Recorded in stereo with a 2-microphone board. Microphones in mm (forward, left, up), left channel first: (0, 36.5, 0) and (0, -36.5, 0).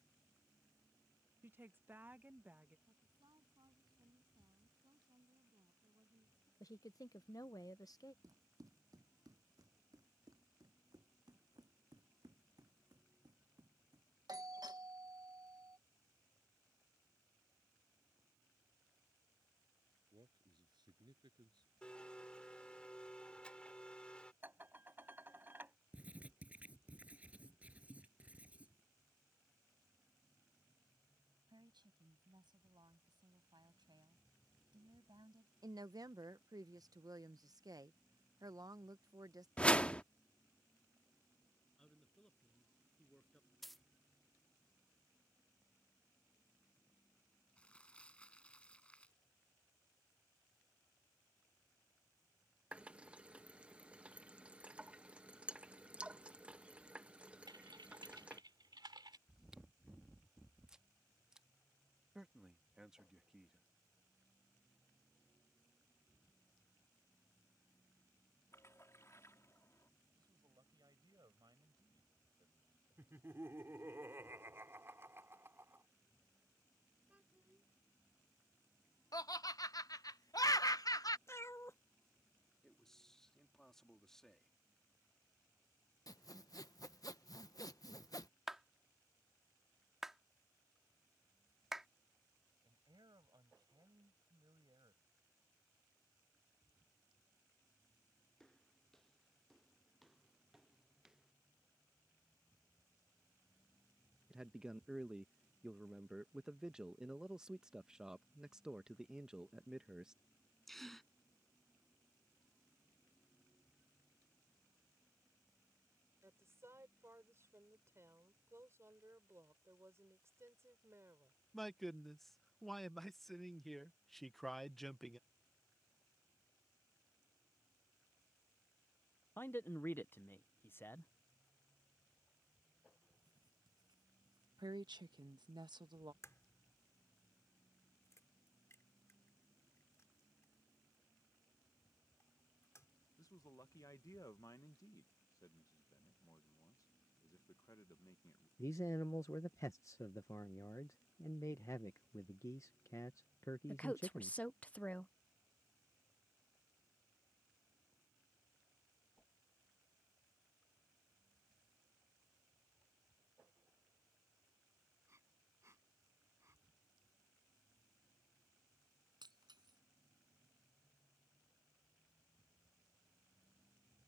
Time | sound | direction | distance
1.4 | a woman speaking | 30° right (ahead or behind) | ?
2.9 | a woman speaking | 75° right (ahead or behind) | ?
6.6 | a woman speaking | 55° left (ahead or behind) | ?
8.2 | running footsteps | 50° right (ahead or behind) | ?
14.3 | a doorbell | 60° right (ahead or behind) | ?
20.1 | a man speaking | 80° right | ?
21.8 | a blender | 15° left (ahead or behind) | ?
24.4 | dishes clattering | 30° right (ahead or behind) | ?
25.9 | writing | 20° right (ahead or behind) | ?
31.5 | a woman speaking | 80° right | ?
35.6 | a woman speaking | 60° right (ahead or behind) | ?
39.6 | a whoosh | 15° left (ahead or behind) | ?
41.8 | a man speaking | 10° left (ahead or behind) | ?
43.6 | a dropped coin | centre (ahead or behind) | ?
47.6 | crumpling | 15° left (ahead or behind) | ?
52.7 | a running tap | 15° right (ahead or behind) | ?
57.5 | typing on a keyboard | 80° right | ?
59.3 | chewing | 10° right (ahead or behind) | ?
62.1 | a man speaking | 10° right (ahead or behind) | ?
68.5 | a splash | 40° left (ahead or behind) | ?
70.2 | a man speaking | 70° right (ahead or behind) | ?
73.0 | laughter | 35° right (ahead or behind) | ?
77.1 | a child speaking | 20° right (ahead or behind) | ?
79.1 | laughter | 55° left (ahead or behind) | ?
81.3 | a cat meowing | 40° left (ahead or behind) | ?
82.6 | a man speaking | 5° left (ahead or behind) | ?
86.1 | sawing | 55° left (ahead or behind) | ?
88.5 | a clap | 5° right (ahead or behind) | ?
92.6 | a man speaking | 80° right | ?
98.4 | footsteps | 10° left (ahead or behind) | ?
104.3 | a man speaking | 10° right (ahead or behind) | ?
110.7 | a gasp | centre (ahead or behind) | ?
116.2 | a woman speaking | 35° right (ahead or behind) | ?
121.5 | a man speaking | 5° left (ahead or behind) | ?
129.4 | a man speaking | 30° left (ahead or behind) | ?
133.1 | writing | 70° right (ahead or behind) | ?
134.6 | a woman speaking | 80° right | ?
136.2 | a crack | 40° left (ahead or behind) | ?
143.2 | a man speaking | 50° left (ahead or behind) | ?
148.6 | a man speaking | 45° left (ahead or behind) | ?
153.7 | a woman speaking | 20° left (ahead or behind) | ?
159.2 | a whoosh | 10° left (ahead or behind) | ?
165.1 | breathing | 40° right (ahead or behind) | ?
169.2 | breaking glass | 80° right | ?